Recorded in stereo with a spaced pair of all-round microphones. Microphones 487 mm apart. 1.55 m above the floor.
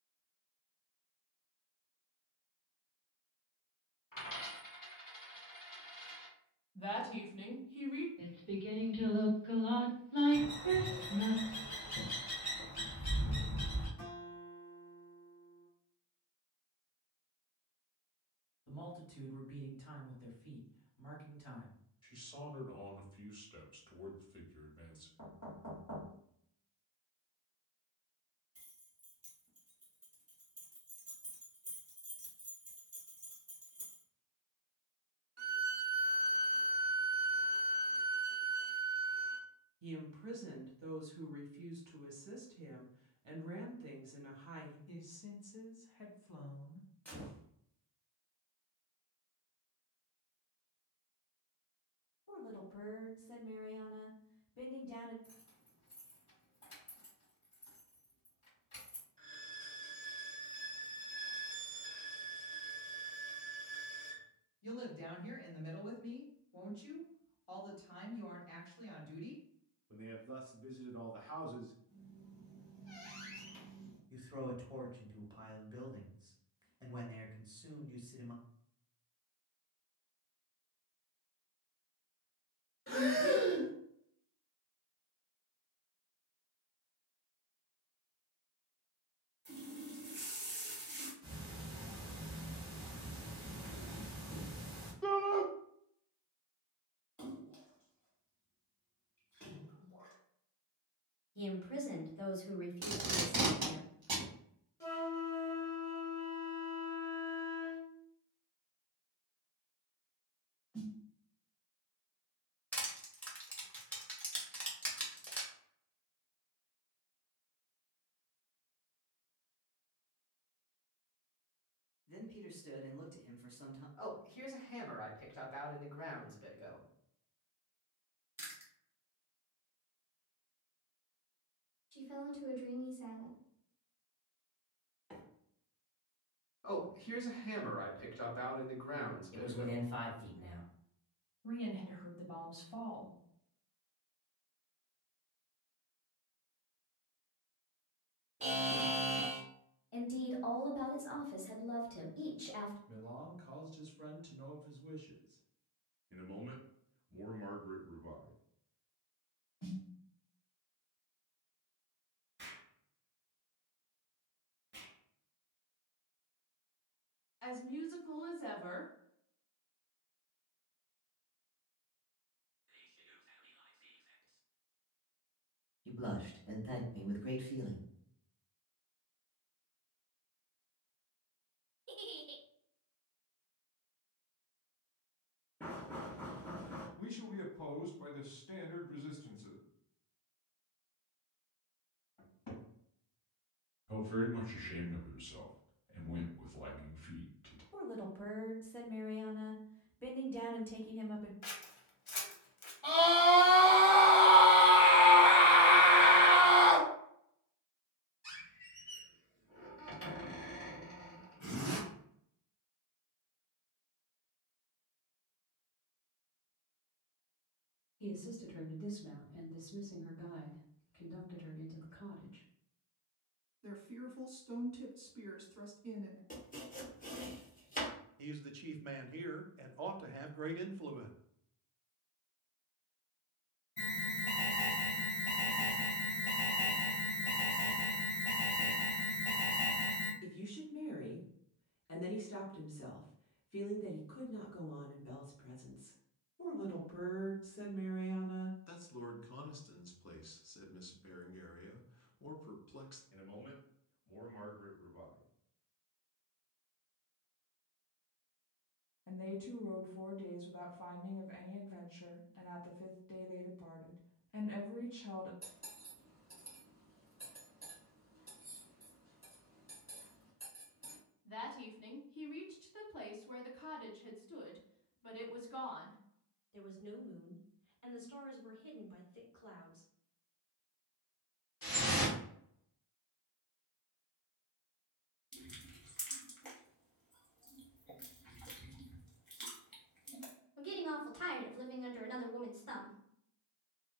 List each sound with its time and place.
4.1 s a dropped coin: 40° left (ahead or behind), 1.1 m
6.8 s a woman speaking: 10° left (ahead or behind), 0.8 m
8.2 s singing: 80° left, 1.5 m
10.3 s a bird: 50° left (ahead or behind), 0.9 m
14.0 s a guitar: 40° left (ahead or behind), 1.1 m
18.7 s a man speaking: 80° left, 1.5 m
22.0 s a man speaking: 10° left (ahead or behind), 0.9 m
25.2 s knocking: 40° left (ahead or behind), 1.5 m
28.6 s keys jangling: 15° right (ahead or behind), 0.9 m
35.4 s a violin: 60° right (ahead or behind), 0.6 m
39.8 s a woman speaking: 65° right (ahead or behind), 0.9 m
44.9 s a woman speaking: 50° left (ahead or behind), 0.6 m
47.0 s a gunshot: 5° left (ahead or behind), 1.2 m
52.3 s a woman speaking: 70° left (ahead or behind), 0.8 m
55.2 s keys jangling: 70° left (ahead or behind), 1.8 m
59.2 s a violin: 15° right (ahead or behind), 0.6 m
64.6 s a woman speaking: 80° left, 1.4 m
69.9 s a man speaking: 35° right (ahead or behind), 0.6 m
71.9 s a squeak: 15° left (ahead or behind), 1.4 m
74.1 s a man speaking: 10° right (ahead or behind), 0.9 m
82.9 s breathing: 25° left (ahead or behind), 1.5 m
89.5 s a running tap: 20° right (ahead or behind), 0.8 m
91.2 s ticking: 10° right (ahead or behind), 0.8 m
95.0 s a shout: centre (ahead or behind), 0.6 m
97.2 s a splash: 5° left (ahead or behind), 1.3 m
101.3 s a woman speaking: 35° left (ahead or behind), 1.1 m
102.8 s tape being pulled: 65° right (ahead or behind), 0.8 m
104.8 s a flute: 5° left (ahead or behind), 0.8 m
110.7 s a snare drum: centre (ahead or behind), 1.1 m
112.7 s crushing: 5° left (ahead or behind), 0.7 m
122.1 s a man speaking: 45° left (ahead or behind), 0.9 m
124.0 s a man speaking: 75° left (ahead or behind), 1.0 m
128.4 s chewing: 5° right (ahead or behind), 0.7 m
131.9 s a woman speaking: 75° left (ahead or behind), 1.5 m
135.1 s a microwave: centre (ahead or behind), 1.0 m
136.6 s a man speaking: 30° left (ahead or behind), 1.0 m
139.3 s a man speaking: 35° left (ahead or behind), 1.2 m
141.4 s a woman speaking: 60° left (ahead or behind), 1.4 m
148.4 s a buzzer: 15° right (ahead or behind), 0.8 m
149.9 s a woman speaking: 75° left (ahead or behind), 1.0 m
152.9 s a man speaking: 20° right (ahead or behind), 0.8 m
156.1 s a man speaking: 25° right (ahead or behind), 0.8 m
159.6 s a snare drum: 40° left (ahead or behind), 0.9 m
162.4 s an explosion: 20° right (ahead or behind), 0.7 m
167.4 s a woman speaking: 40° left (ahead or behind), 1.0 m
172.7 s whispering: 30° right (ahead or behind), 0.6 m
175.8 s a man speaking: 25° left (ahead or behind), 1.0 m
181.9 s a giggle: 75° right (ahead or behind), 0.5 m
185.6 s knocking: 5° left (ahead or behind), 0.8 m
187.0 s a man speaking: 60° left (ahead or behind), 0.6 m
192.2 s a cupboard door: 85° left, 1.9 m
193.9 s a man speaking: 75° left (ahead or behind), 1.6 m
197.7 s a woman speaking: 5° left (ahead or behind), 0.7 m
201.4 s scissors: 75° left (ahead or behind), 0.6 m
202.8 s a scream: 80° left, 1.0 m
208.2 s a squeak: 50° left (ahead or behind), 1.6 m
211.4 s a zipper: 75° left (ahead or behind), 1.2 m
218.0 s a woman speaking: 70° left (ahead or behind), 1.1 m
223.6 s a woman speaking: 35° right (ahead or behind), 0.7 m
226.3 s chopping: 15° left (ahead or behind), 0.6 m
228.2 s a man speaking: 80° right, 0.5 m
233.8 s an alarm: 85° left, 1.8 m
240.2 s a woman speaking: 30° left (ahead or behind), 0.7 m
246.4 s a woman speaking: 25° left (ahead or behind), 1.2 m
248.7 s a man speaking: 35° left (ahead or behind), 0.5 m
253.1 s a man speaking: 60° left (ahead or behind), 1.0 m
259.1 s a woman speaking: 45° left (ahead or behind), 0.5 m
265.4 s cutlery clinking: 25° left (ahead or behind), 1.7 m
271.2 s a woman speaking: 45° left (ahead or behind), 0.9 m
276.5 s a woman speaking: 35° left (ahead or behind), 1.1 m
281.6 s dripping: 45° left (ahead or behind), 1.3 m
285.3 s crushing: centre (ahead or behind), 1.0 m
290.6 s a woman speaking: 85° left, 1.3 m